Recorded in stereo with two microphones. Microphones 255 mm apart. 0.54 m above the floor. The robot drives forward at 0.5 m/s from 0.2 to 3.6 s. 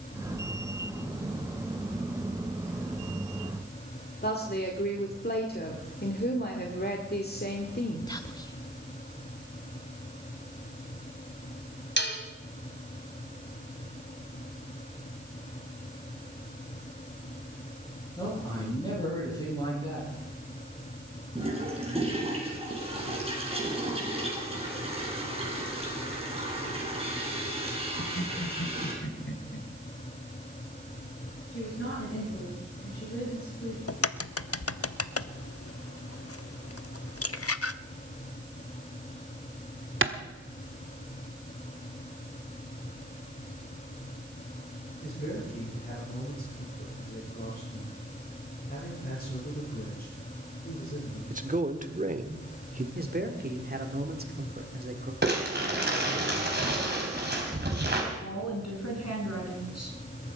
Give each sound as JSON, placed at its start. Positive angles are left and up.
{"t": 4.2, "sound": "a woman speaking", "side_deg": 40, "distance_m": 1.7}
{"t": 8.1, "sound": "whispering", "side_deg": 15, "distance_m": 0.6}
{"t": 12.0, "sound": "dishes clattering", "side_deg": 45, "distance_m": 2.0}
{"t": 18.2, "sound": "a man speaking", "side_deg": 15, "distance_m": 9.0}
{"t": 21.4, "sound": "a toilet flushing", "side_deg": -20, "distance_m": 4.5}
{"t": 28.0, "sound": "laughter", "side_deg": 50, "distance_m": 2.5}
{"t": 31.5, "sound": "a woman speaking", "side_deg": 50, "distance_m": 9.0}
{"t": 33.9, "sound": "a crack", "side_deg": 65, "distance_m": 0.5}
{"t": 40.0, "sound": "a clap", "side_deg": -50, "distance_m": 1.4}
{"t": 45.0, "sound": "a man speaking", "side_deg": 35, "distance_m": 9.5}
{"t": 51.3, "sound": "a man speaking", "side_deg": -30, "distance_m": 1.3}
{"t": 53.0, "sound": "a man speaking", "side_deg": -35, "distance_m": 1.9}
{"t": 55.2, "sound": "crumpling", "side_deg": -40, "distance_m": 3.5}
{"t": 58.2, "sound": "a woman speaking", "side_deg": 75, "distance_m": 5.0}